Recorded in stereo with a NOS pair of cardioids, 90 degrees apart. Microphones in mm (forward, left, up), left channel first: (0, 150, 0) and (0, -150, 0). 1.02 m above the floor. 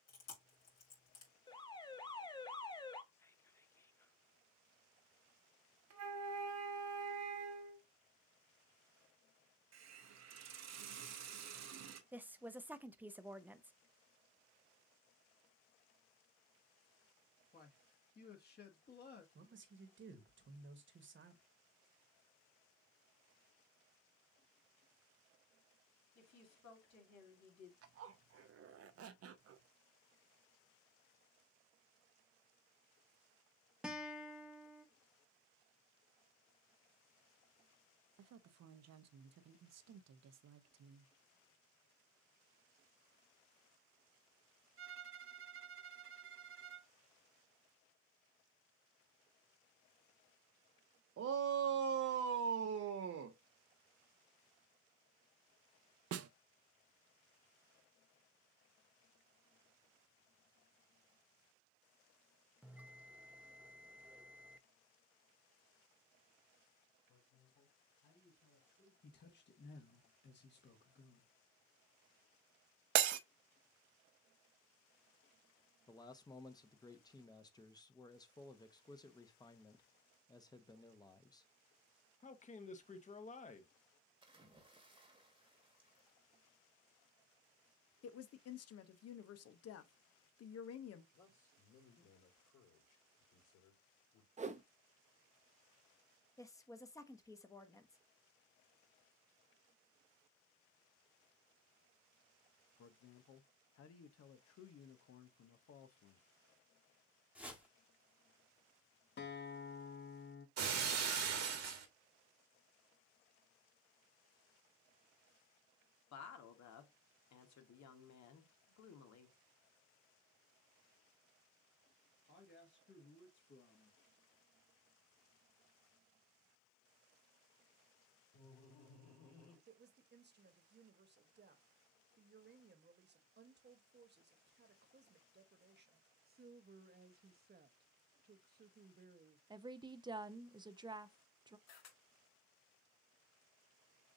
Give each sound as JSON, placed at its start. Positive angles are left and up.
{"t": 0.1, "sound": "chewing", "azimuth_deg": 60, "distance_m": 3.0}
{"t": 1.5, "sound": "an alarm", "azimuth_deg": 15, "distance_m": 0.8}
{"t": 3.1, "sound": "whispering", "azimuth_deg": 10, "distance_m": 0.6}
{"t": 5.9, "sound": "a flute", "azimuth_deg": -60, "distance_m": 1.2}
{"t": 9.7, "sound": "a hiss", "azimuth_deg": -60, "distance_m": 0.9}
{"t": 12.1, "sound": "a woman speaking", "azimuth_deg": -5, "distance_m": 0.6}
{"t": 17.5, "sound": "a man speaking", "azimuth_deg": 35, "distance_m": 1.6}
{"t": 19.4, "sound": "a man speaking", "azimuth_deg": -40, "distance_m": 1.3}
{"t": 26.1, "sound": "a woman speaking", "azimuth_deg": 65, "distance_m": 3.0}
{"t": 27.8, "sound": "a zipper", "azimuth_deg": -50, "distance_m": 0.6}
{"t": 33.8, "sound": "a guitar", "azimuth_deg": -5, "distance_m": 0.9}
{"t": 38.2, "sound": "a woman speaking", "azimuth_deg": -60, "distance_m": 0.8}
{"t": 44.8, "sound": "a violin", "azimuth_deg": -45, "distance_m": 0.7}
{"t": 51.2, "sound": "a shout", "azimuth_deg": -50, "distance_m": 0.7}
{"t": 56.1, "sound": "a snare drum", "azimuth_deg": -55, "distance_m": 0.5}
{"t": 62.6, "sound": "a bell", "azimuth_deg": -5, "distance_m": 0.5}
{"t": 67.1, "sound": "a man speaking", "azimuth_deg": 65, "distance_m": 3.5}
{"t": 69.0, "sound": "a man speaking", "azimuth_deg": 40, "distance_m": 1.3}
{"t": 73.0, "sound": "breaking glass", "azimuth_deg": -65, "distance_m": 0.6}
{"t": 75.9, "sound": "a man speaking", "azimuth_deg": 15, "distance_m": 0.9}
{"t": 82.2, "sound": "a man speaking", "azimuth_deg": 25, "distance_m": 1.1}
{"t": 84.2, "sound": "a splash", "azimuth_deg": -15, "distance_m": 1.3}
{"t": 88.0, "sound": "a woman speaking", "azimuth_deg": 55, "distance_m": 0.8}
{"t": 91.1, "sound": "a man speaking", "azimuth_deg": 70, "distance_m": 3.5}
{"t": 94.4, "sound": "a whoosh", "azimuth_deg": -25, "distance_m": 0.6}
{"t": 96.4, "sound": "a woman speaking", "azimuth_deg": 10, "distance_m": 1.1}
{"t": 102.8, "sound": "a man speaking", "azimuth_deg": 50, "distance_m": 0.8}
{"t": 107.3, "sound": "a whoosh", "azimuth_deg": -5, "distance_m": 1.2}
{"t": 109.2, "sound": "a guitar", "azimuth_deg": 35, "distance_m": 0.7}
{"t": 110.6, "sound": "breaking glass", "azimuth_deg": -60, "distance_m": 1.3}
{"t": 116.1, "sound": "a woman speaking", "azimuth_deg": 65, "distance_m": 1.4}
{"t": 122.3, "sound": "a woman speaking", "azimuth_deg": 40, "distance_m": 1.6}
{"t": 128.3, "sound": "laughter", "azimuth_deg": 60, "distance_m": 2.5}
{"t": 129.7, "sound": "a woman speaking", "azimuth_deg": -35, "distance_m": 1.3}
{"t": 136.3, "sound": "a woman speaking", "azimuth_deg": -30, "distance_m": 0.8}
{"t": 139.5, "sound": "a woman speaking", "azimuth_deg": -15, "distance_m": 0.6}
{"t": 141.7, "sound": "a camera shutter", "azimuth_deg": 65, "distance_m": 1.2}